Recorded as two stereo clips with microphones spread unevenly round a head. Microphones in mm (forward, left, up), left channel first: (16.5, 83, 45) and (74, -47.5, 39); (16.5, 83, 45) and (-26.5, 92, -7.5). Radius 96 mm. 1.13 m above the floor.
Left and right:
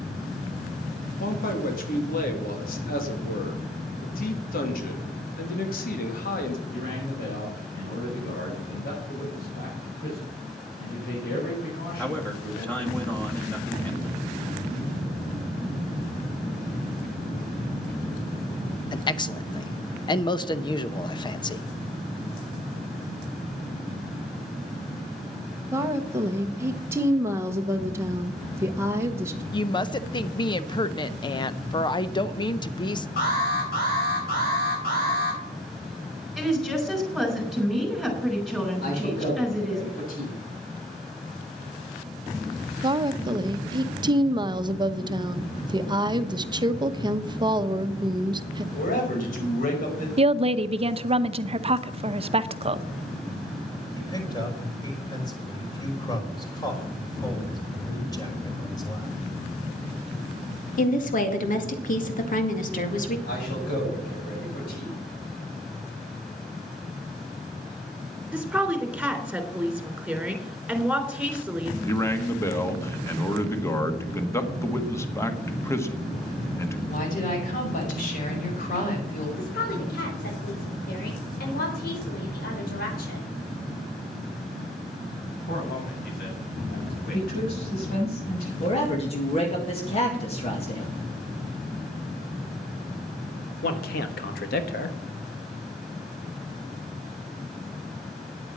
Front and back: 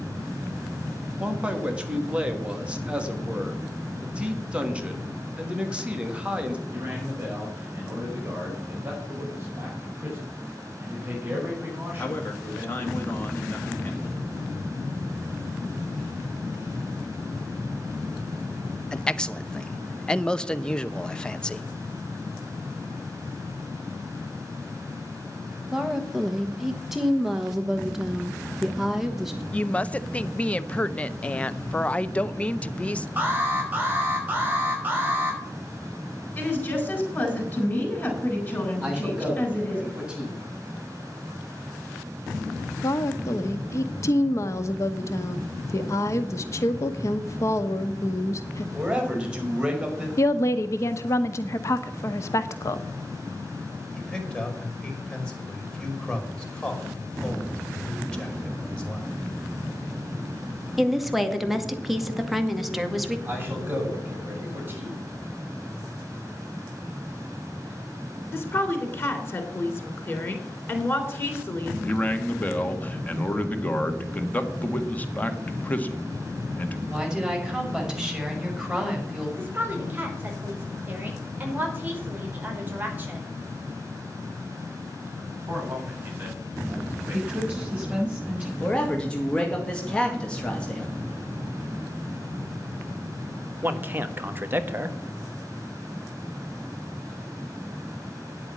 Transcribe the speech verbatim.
One by which we lay was, as it were, a deep dungeon, and an exceeding high and he rang the bell and ordered the guard to conduct the witness back to prison, and to take every precaution. However, the time went on and nothing happened. An excellent thing, and most unusual, I fancy. Far up the lake, eighteen miles above the town, the eye of the... You mustn't think me impertinent, Aunt, for I don't mean to be... It is just as pleasant to me to have pretty children to teach as it is for tea. Far up the lake, eighteen miles above the town, the eye of this cheerful camp follower looms... Wherever did you rake up the... The old lady began to rummage in her pocket for her spectacle. He picked up and ate pensively a few crumbs, coffee, and folds of the jacket on his lap. In this way, the domestic peace of the Prime Minister was... Re I shall go and get ready for tea. This is probably the cat, said Policeman Cleary, and walked hastily. He rang the bell and ordered the guard to conduct the witness back to prison. And to Why did I come but to share in your crime? The old... This is probably the cat, said Policeman Cleary, and walked hastily in the other direction. For a moment, he said, betwixt suspense and tea. Wherever did you rake up this cactus, Drysdale? One can't contradict her.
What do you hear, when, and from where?
1.2 s a man speaking: 130° left, 2.5 m
6.7 s a man speaking: 135° left, 6 m
12.0 s a man speaking: 40° left, 2.5 m
18.9 s a man speaking: 55° left, 0.8 m
25.7 s a woman speaking: 135° right, 1.0 m
29.5 s a woman speaking: 55° left, 0.6 m
33.2 s an alarm: 120° left, 5.5 m
36.4 s a woman speaking: 25° left, 4.5 m
38.8 s a man speaking: 100° left, 8.5 m
42.8 s a woman speaking: 10° right, 0.9 m
48.7 s a man speaking: 100° left, 5 m
50.2 s a woman speaking: 20° right, 0.8 m
54.0 s a man speaking: 55° left, 5 m
60.8 s a woman speaking: 95° left, 2 m
63.3 s a man speaking: 130° left, 8.5 m
68.3 s a woman speaking: 15° left, 3.5 m
71.8 s a man speaking: 45° left, 1.7 m
76.9 s a woman speaking: 100° left, 6 m
79.4 s a woman speaking: 135° left, 5 m
85.5 s a man speaking: 125° left, 8 m
87.1 s a woman speaking: 110° left, 7.5 m
88.6 s a man speaking: 75° left, 2 m
93.6 s a man speaking: 135° left, 1.4 m